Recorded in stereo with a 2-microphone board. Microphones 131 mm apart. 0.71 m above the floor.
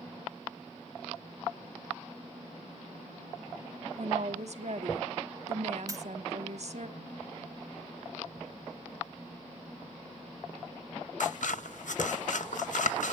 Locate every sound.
4.0 s a woman speaking: 60° right (ahead or behind), 1.0 m
5.9 s a dropped coin: 25° right (ahead or behind), 0.8 m
11.2 s scissors: 75° left (ahead or behind), 0.7 m